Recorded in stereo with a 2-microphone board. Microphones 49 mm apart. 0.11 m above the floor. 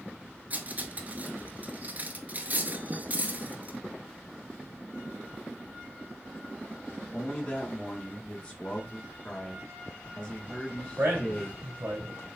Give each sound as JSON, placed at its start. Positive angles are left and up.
{"t": 0.5, "sound": "cutlery clinking", "side_deg": -35, "distance_m": 0.9}
{"t": 7.1, "sound": "a man speaking", "side_deg": 20, "distance_m": 1.7}
{"t": 11.0, "sound": "a man speaking", "side_deg": -65, "distance_m": 3.5}